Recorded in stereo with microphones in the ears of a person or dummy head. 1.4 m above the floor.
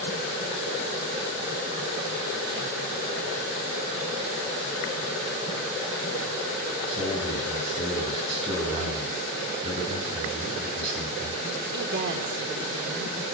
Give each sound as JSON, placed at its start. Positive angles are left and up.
{"t": 6.9, "sound": "a man speaking", "side_deg": -30, "distance_m": 8.5}
{"t": 11.7, "sound": "a woman speaking", "side_deg": -60, "distance_m": 4.5}